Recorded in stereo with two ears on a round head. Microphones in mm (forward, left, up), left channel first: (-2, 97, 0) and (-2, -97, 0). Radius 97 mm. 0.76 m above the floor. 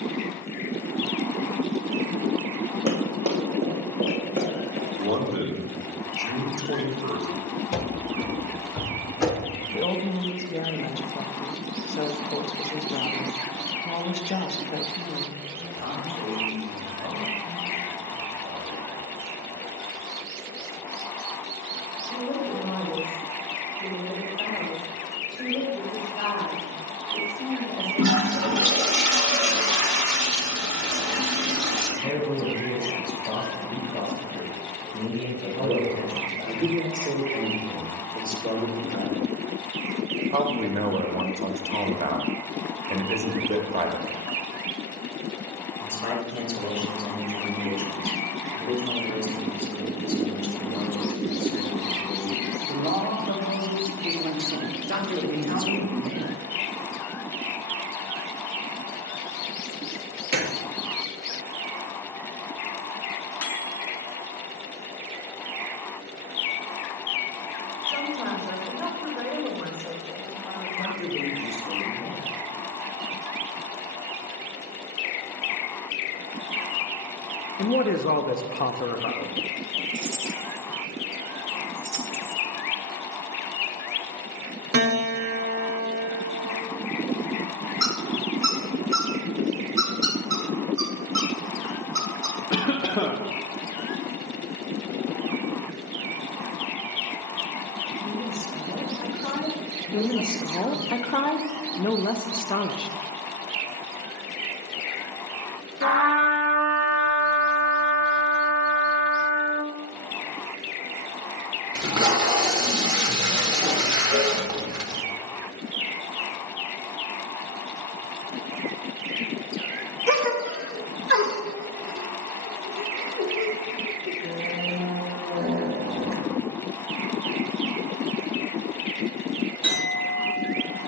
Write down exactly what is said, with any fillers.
London, June twenty-third. The old woman was very much affected, so of course was his daughter. All was just but few. She lived in August. She lived with flowers. She lived with his God. It seemed as if everyone is possibly possible. Meaning the whole I didn't say anything. It started to probably know what I want to talk to Tom about, and it isn't a bit private. Outside cancellations on the engagements, original residents of the University of London. The law proposes frequency. Doctor, we have And what is all this pother about? Women assault? I cried, no less astonished.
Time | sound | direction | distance
2.9 | running footsteps | 30° right (ahead or behind) | 2 m
5.0 | a man speaking | 55° right (ahead or behind) | 1.5 m
7.7 | running footsteps | 35° left (ahead or behind) | 1.0 m
9.7 | a woman speaking | 30° left (ahead or behind) | 0.8 m
15.5 | a man speaking | 30° right (ahead or behind) | 4 m
22.0 | a woman speaking | 15° left (ahead or behind) | 3 m
28.0 | a toilet flushing | 55° right (ahead or behind) | 3.5 m
32.0 | a man speaking | 25° left (ahead or behind) | 4 m
35.5 | a man speaking | 40° right (ahead or behind) | 3 m
40.3 | a man speaking | 30° right (ahead or behind) | 0.9 m
45.8 | a man speaking | 25° left (ahead or behind) | 3 m
52.7 | a man speaking | 45° right (ahead or behind) | 1.8 m
54.9 | a man speaking | 40° right (ahead or behind) | 1.2 m
60.3 | a gunshot | 45° right (ahead or behind) | 0.6 m
63.4 | a microwave | 10° left (ahead or behind) | 0.8 m
67.9 | a woman speaking | 10° right (ahead or behind) | 2.5 m
70.8 | a man speaking | 30° left (ahead or behind) | 1.4 m
77.6 | a man speaking | 40° left (ahead or behind) | 0.5 m
80.0 | keys jangling | 55° right (ahead or behind) | 0.8 m
84.7 | a piano | 45° right (ahead or behind) | 0.5 m
87.8 | a squeak | 15° right (ahead or behind) | 1.5 m
92.5 | a cough | 20° left (ahead or behind) | 0.5 m
98.0 | a woman speaking | 30° left (ahead or behind) | 2 m
99.9 | a woman speaking | 20° left (ahead or behind) | 0.6 m
105.8 | a trumpet | 50° right (ahead or behind) | 3 m
111.8 | tape being pulled | 20° right (ahead or behind) | 1.2 m
114.1 | a cowbell | 40° right (ahead or behind) | 4 m
120.1 | a gasp | 50° right (ahead or behind) | 1.3 m
124.2 | a squeak | 40° right (ahead or behind) | 0.8 m
129.6 | a clink | 30° right (ahead or behind) | 4 m